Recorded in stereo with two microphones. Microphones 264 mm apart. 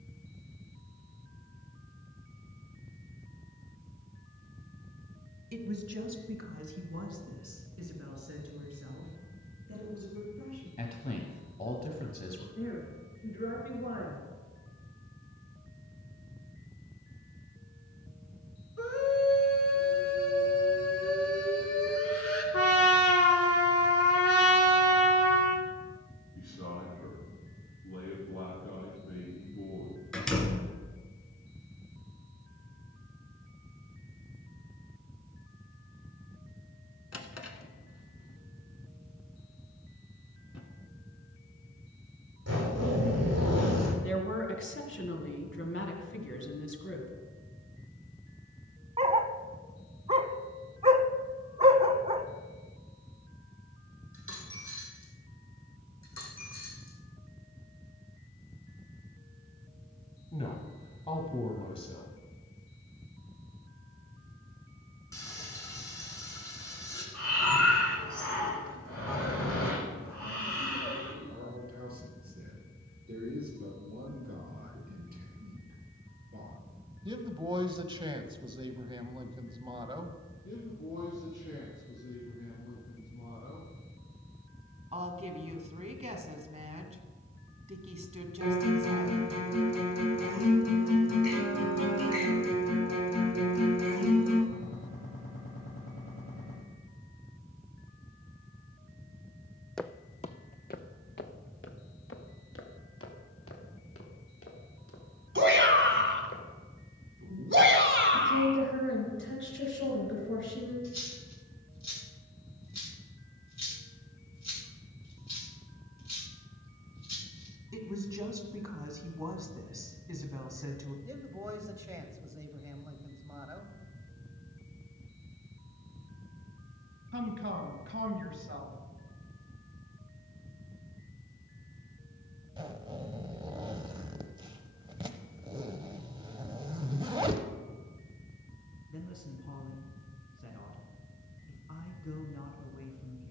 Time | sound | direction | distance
5.5 | a woman speaking | 35° right (ahead or behind) | 1.1 m
10.8 | a man speaking | 35° left (ahead or behind) | 1.2 m
12.6 | a woman speaking | 35° left (ahead or behind) | 4 m
18.8 | a scream | 65° left (ahead or behind) | 4 m
22.5 | a trumpet | 65° left (ahead or behind) | 1.9 m
26.4 | a man speaking | 65° left (ahead or behind) | 3.5 m
30.1 | a door slam | 5° left (ahead or behind) | 2.5 m
37.1 | a drawer | 70° left (ahead or behind) | 1.2 m
42.5 | a zipper | 70° right (ahead or behind) | 5.5 m
44.0 | a woman speaking | 55° left (ahead or behind) | 2.5 m
49.0 | a dog barking | 25° right (ahead or behind) | 0.6 m
54.1 | a dropped coin | 55° right (ahead or behind) | 3 m
56.0 | a dropped coin | 85° left | 3 m
60.3 | a man speaking | 20° left (ahead or behind) | 1.3 m
65.1 | frying | 10° left (ahead or behind) | 3 m
67.1 | breathing | 65° left (ahead or behind) | 6 m
71.2 | a man speaking | 35° right (ahead or behind) | 5 m
77.0 | a man speaking | 20° right (ahead or behind) | 1.0 m
80.4 | a man speaking | 55° left (ahead or behind) | 3 m
84.9 | a woman speaking | 25° right (ahead or behind) | 1.6 m
88.4 | a guitar | 65° right (ahead or behind) | 6 m
94.5 | a gunshot | 55° left (ahead or behind) | 5.5 m
99.8 | footsteps | centre (ahead or behind) | 0.5 m
105.3 | a shout | 45° right (ahead or behind) | 2 m
108.1 | a woman speaking | 45° left (ahead or behind) | 4 m
110.8 | a dropped coin | 85° left | 4.5 m
117.7 | a woman speaking | 15° right (ahead or behind) | 2 m
121.0 | a man speaking | 10° right (ahead or behind) | 1.0 m
127.1 | a woman speaking | 45° right (ahead or behind) | 1.6 m
132.6 | a zipper | 20° right (ahead or behind) | 0.7 m
138.9 | a man speaking | 60° left (ahead or behind) | 1.9 m